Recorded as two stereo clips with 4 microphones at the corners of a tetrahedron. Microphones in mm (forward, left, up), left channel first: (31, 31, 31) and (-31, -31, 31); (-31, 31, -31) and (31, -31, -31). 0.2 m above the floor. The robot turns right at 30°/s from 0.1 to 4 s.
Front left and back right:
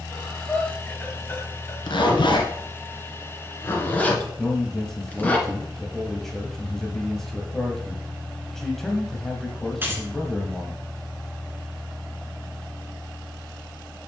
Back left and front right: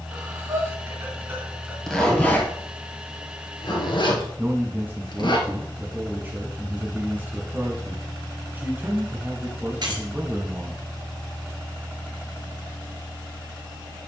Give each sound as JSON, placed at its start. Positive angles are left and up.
{"t": 0.1, "sound": "breathing", "azimuth_deg": -40, "distance_m": 1.7}
{"t": 1.9, "sound": "a zipper", "azimuth_deg": 50, "distance_m": 1.7}
{"t": 4.4, "sound": "a man speaking", "azimuth_deg": -35, "distance_m": 1.1}
{"t": 9.8, "sound": "keys jangling", "azimuth_deg": -70, "distance_m": 1.9}